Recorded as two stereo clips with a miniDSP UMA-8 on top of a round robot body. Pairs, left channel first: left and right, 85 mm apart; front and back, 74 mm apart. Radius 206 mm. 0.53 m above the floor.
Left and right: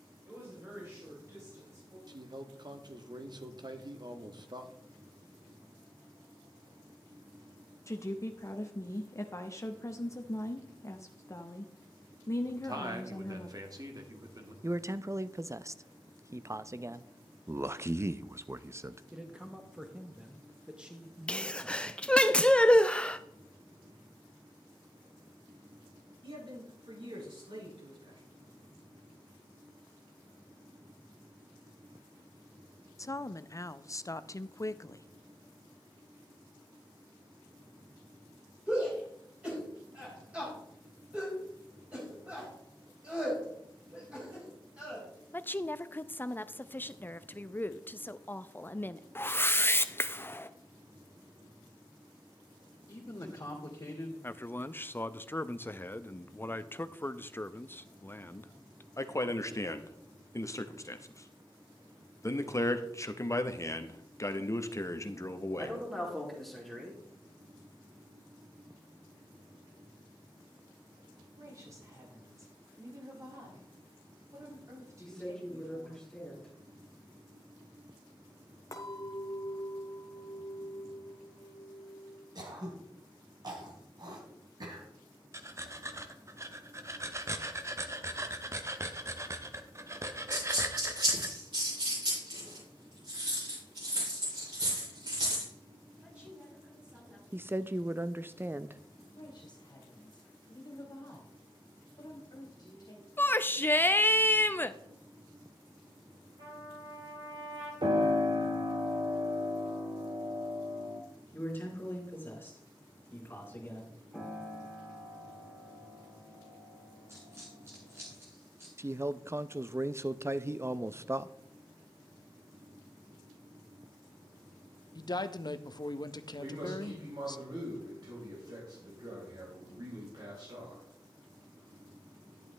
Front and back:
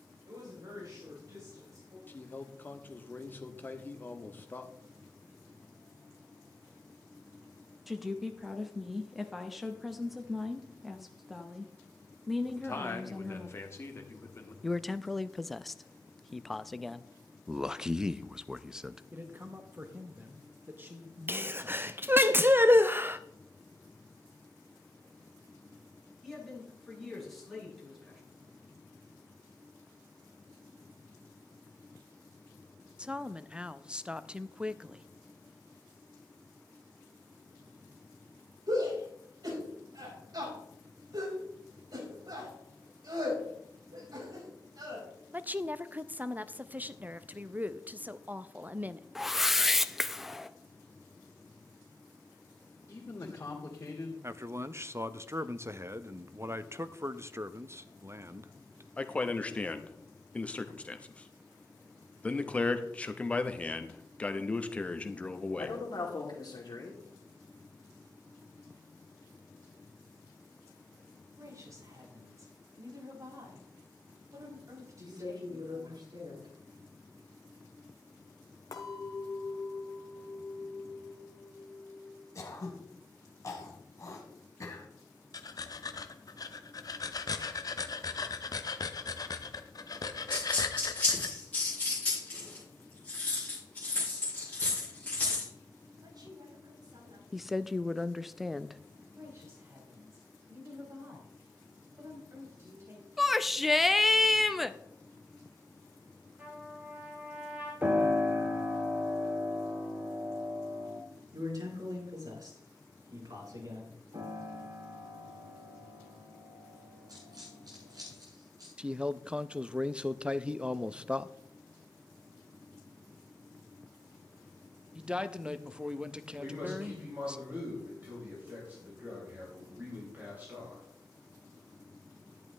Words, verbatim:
It was a very short distance. He held Concho's rein so tight he almost stopped. Should you be proud of me if I showed presence of mind? Asked Dolly, leaning her arms on her. Time you would then fancy that you had been. You were temporarily possessed. He paused again. Lucky he was what he said. It had come up for him then that she. He had been for years a slave to his passion. Solomon Owl stopped him quickly. But she never could summon up sufficient nerve to be rude to so awful a mimic. Even the complicated... After lunch, saw a disturbance ahead, and what I took for a disturbance, land. I quite understand, in the circumstances. Then the cleric shook him by the hand, got into his carriage, and drove away. I don't allow folk in the surgery. Gracious heavens, neither have I. What on earth do you say you would understand? He said you would understand. Gracious heavens, neither have I. What on earth do you take? For shame! You were temporarily possessed. He paused again. She held Concho's rein so tight he almost stopped. He died the night before we went to Canterbury. We must keep him on the move until the effects of the drug have really passed on.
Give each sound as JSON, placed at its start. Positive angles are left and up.
{"t": 0.3, "sound": "a woman speaking", "azimuth_deg": -150, "distance_m": 3.0}
{"t": 2.1, "sound": "a man speaking", "azimuth_deg": -65, "distance_m": 1.3}
{"t": 7.9, "sound": "a woman speaking", "azimuth_deg": 95, "distance_m": 1.1}
{"t": 12.5, "sound": "a man speaking", "azimuth_deg": -50, "distance_m": 1.9}
{"t": 14.6, "sound": "a man speaking", "azimuth_deg": -90, "distance_m": 0.7}
{"t": 17.5, "sound": "a man speaking", "azimuth_deg": -105, "distance_m": 0.6}
{"t": 19.1, "sound": "a man speaking", "azimuth_deg": -155, "distance_m": 1.4}
{"t": 21.3, "sound": "a sneeze", "azimuth_deg": 155, "distance_m": 0.7}
{"t": 26.2, "sound": "a man speaking", "azimuth_deg": -90, "distance_m": 7.0}
{"t": 33.0, "sound": "a woman speaking", "azimuth_deg": 110, "distance_m": 0.7}
{"t": 38.7, "sound": "a shout", "azimuth_deg": -165, "distance_m": 4.5}
{"t": 45.3, "sound": "a woman speaking", "azimuth_deg": 135, "distance_m": 0.7}
{"t": 49.1, "sound": "a whoosh", "azimuth_deg": 95, "distance_m": 0.8}
{"t": 52.9, "sound": "a man speaking", "azimuth_deg": 45, "distance_m": 2.5}
{"t": 54.2, "sound": "a man speaking", "azimuth_deg": 145, "distance_m": 0.7}
{"t": 59.0, "sound": "a man speaking", "azimuth_deg": 65, "distance_m": 1.1}
{"t": 65.6, "sound": "a man speaking", "azimuth_deg": 0, "distance_m": 2.5}
{"t": 71.4, "sound": "a woman speaking", "azimuth_deg": -140, "distance_m": 5.5}
{"t": 75.0, "sound": "a woman speaking", "azimuth_deg": 175, "distance_m": 7.0}
{"t": 78.7, "sound": "a clink", "azimuth_deg": 40, "distance_m": 1.4}
{"t": 82.3, "sound": "throat clearing", "azimuth_deg": -50, "distance_m": 1.8}
{"t": 85.3, "sound": "breathing", "azimuth_deg": -35, "distance_m": 0.9}
{"t": 90.3, "sound": "a dropped coin", "azimuth_deg": -70, "distance_m": 6.5}
{"t": 96.0, "sound": "a woman speaking", "azimuth_deg": -170, "distance_m": 6.0}
{"t": 97.3, "sound": "a woman speaking", "azimuth_deg": -95, "distance_m": 0.6}
{"t": 99.2, "sound": "a woman speaking", "azimuth_deg": 130, "distance_m": 2.0}
{"t": 103.2, "sound": "a shout", "azimuth_deg": 95, "distance_m": 0.7}
{"t": 106.4, "sound": "a trumpet", "azimuth_deg": -110, "distance_m": 5.5}
{"t": 107.8, "sound": "a piano", "azimuth_deg": -115, "distance_m": 1.5}
{"t": 111.3, "sound": "a man speaking", "azimuth_deg": 155, "distance_m": 3.5}
{"t": 114.1, "sound": "a piano", "azimuth_deg": -170, "distance_m": 4.5}
{"t": 117.1, "sound": "a dropped coin", "azimuth_deg": -150, "distance_m": 0.5}
{"t": 118.8, "sound": "a man speaking", "azimuth_deg": -115, "distance_m": 0.6}
{"t": 125.0, "sound": "a man speaking", "azimuth_deg": 105, "distance_m": 0.8}
{"t": 126.4, "sound": "a man speaking", "azimuth_deg": -120, "distance_m": 4.0}